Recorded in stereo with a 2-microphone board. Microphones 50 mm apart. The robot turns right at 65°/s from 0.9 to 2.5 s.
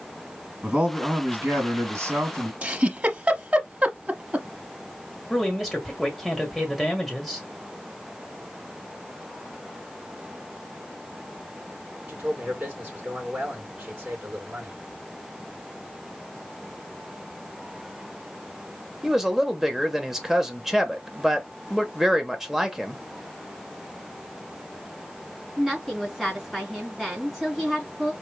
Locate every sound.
0.6 s a man speaking: 160° right, 2 m; by 2.5 s 55° right, 2 m
2.6 s a giggle: 25° right (ahead or behind), 0.9 m
5.3 s a man speaking: centre (ahead or behind), 1.7 m
12.1 s a man speaking: 25° right (ahead or behind), 3.5 m
19.0 s a man speaking: 5° right (ahead or behind), 0.9 m
25.6 s a woman speaking: 10° right (ahead or behind), 3 m